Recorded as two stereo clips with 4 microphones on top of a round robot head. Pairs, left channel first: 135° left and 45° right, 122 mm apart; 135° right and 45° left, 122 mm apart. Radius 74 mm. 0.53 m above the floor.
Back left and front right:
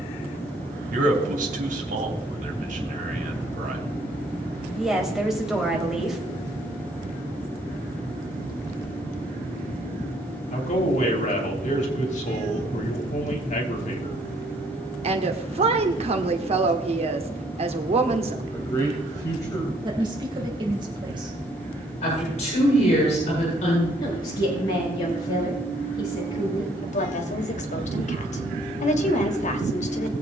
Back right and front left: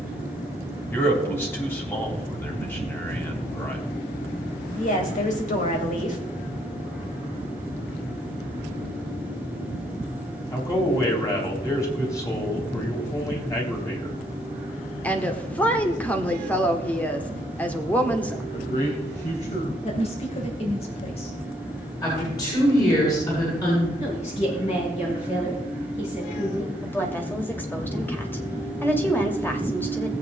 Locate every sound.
0.9 s a man speaking: 60° right, 3.5 m
4.7 s a woman speaking: 130° right, 3.5 m
10.5 s a man speaking: 160° left, 3.5 m
15.0 s a woman speaking: 60° right, 1.8 m
18.5 s a man speaking: 160° right, 2.5 m
19.8 s a woman speaking: 100° right, 3 m
22.0 s a woman speaking: 165° left, 7 m
24.0 s a woman speaking: 170° right, 7.5 m
26.8 s a woman speaking: 150° left, 2.5 m